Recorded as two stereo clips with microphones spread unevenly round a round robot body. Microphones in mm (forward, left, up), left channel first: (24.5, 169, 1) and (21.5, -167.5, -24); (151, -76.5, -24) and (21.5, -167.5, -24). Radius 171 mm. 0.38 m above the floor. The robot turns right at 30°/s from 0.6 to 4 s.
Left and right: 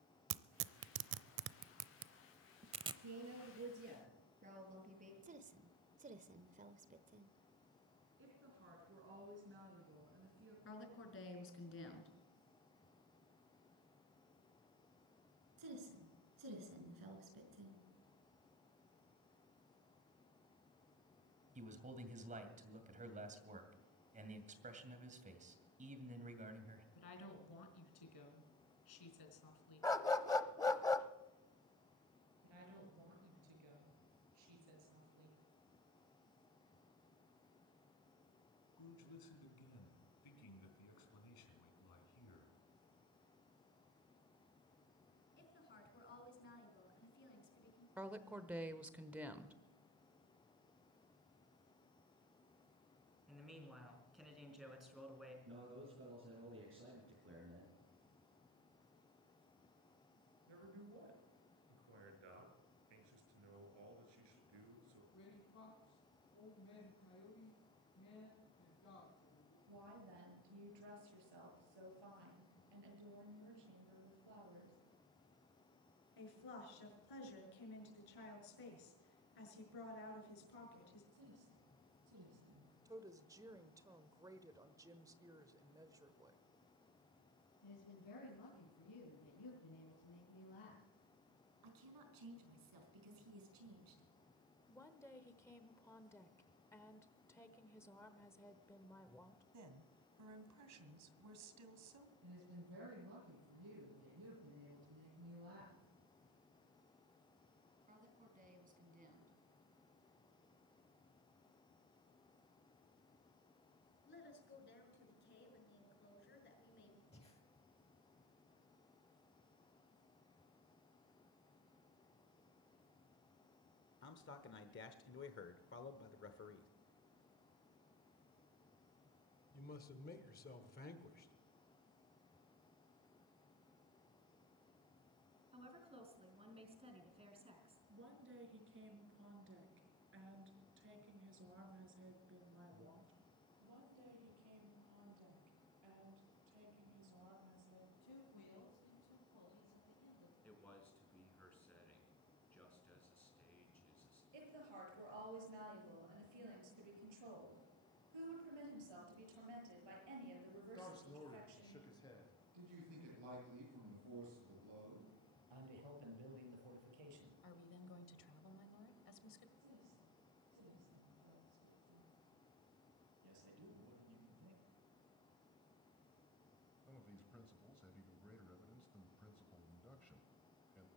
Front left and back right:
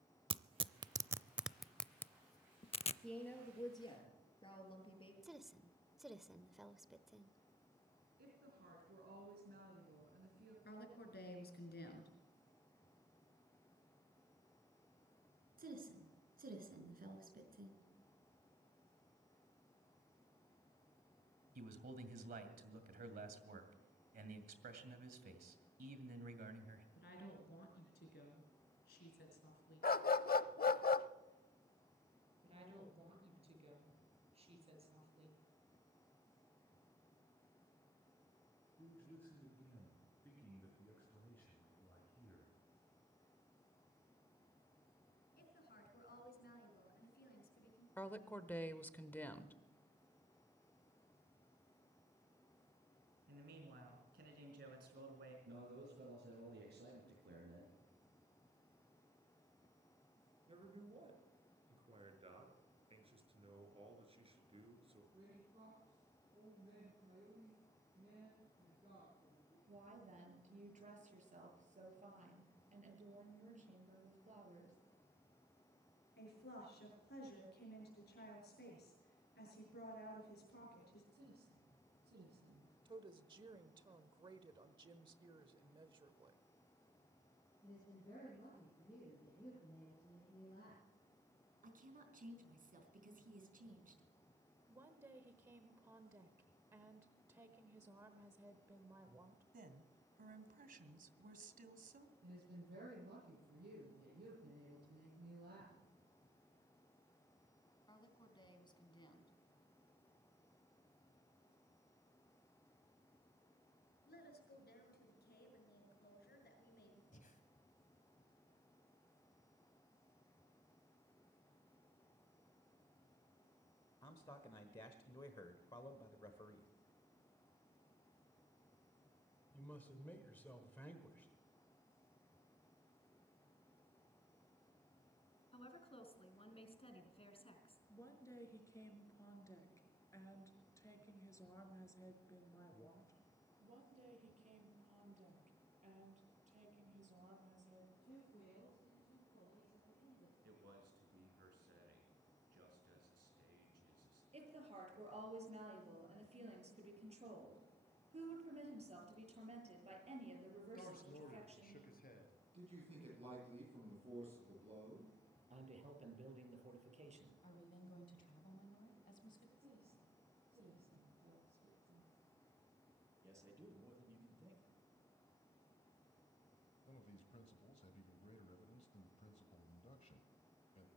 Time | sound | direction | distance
0.3 | tearing paper | 85° right | 0.6 m
3.0 | a woman speaking | 55° right | 5.5 m
5.2 | a woman speaking | 60° right | 0.9 m
8.2 | a woman speaking | 150° right | 3.5 m
10.7 | a woman speaking | 35° left | 4.5 m
15.6 | a woman speaking | 120° right | 5 m
21.6 | a man speaking | 155° right | 2 m
26.9 | a woman speaking | 65° left | 3.5 m
29.8 | a dog barking | 10° left | 0.7 m
32.4 | a woman speaking | 95° right | 7.5 m
38.8 | a man speaking | 120° left | 4 m
45.4 | a woman speaking | 30° left | 4.5 m
48.0 | a woman speaking | 20° right | 0.9 m
53.3 | a man speaking | straight behind | 4 m
55.5 | a man speaking | 145° right | 5 m
60.5 | a man speaking | 90° right | 5.5 m
65.1 | a woman speaking | 140° left | 3 m
69.7 | a woman speaking | 105° right | 8.5 m
76.2 | a woman speaking | 70° left | 7 m
81.1 | a woman speaking | 130° right | 9 m
82.8 | a woman speaking | 155° right | 1.0 m
87.6 | a woman speaking | 110° left | 5 m
91.6 | a woman speaking | 120° right | 4.5 m
94.7 | a woman speaking | 170° left | 0.9 m
99.5 | a woman speaking | 125° right | 2 m
102.2 | a woman speaking | 125° right | 9.5 m
107.9 | a woman speaking | 25° right | 4 m
114.1 | a woman speaking | 30° left | 6 m
117.1 | breathing | 15° left | 2.5 m
124.0 | a man speaking | 65° left | 0.9 m
129.5 | a man speaking | 90° left | 1.4 m
135.5 | a woman speaking | 20° right | 4 m
137.9 | a woman speaking | 35° right | 5 m
143.6 | a woman speaking | 105° right | 10 m
148.0 | a man speaking | 100° left | 6 m
150.4 | a man speaking | 175° left | 4 m
154.3 | a woman speaking | 95° right | 7 m
160.8 | a man speaking | 10° left | 5 m
162.5 | a man speaking | 95° right | 8.5 m
165.5 | a man speaking | 100° right | 6.5 m
167.4 | a woman speaking | 80° left | 1.9 m
169.6 | a woman speaking | 90° right | 9 m
173.2 | a man speaking | 75° right | 9.5 m
176.9 | a man speaking | straight ahead | 1.5 m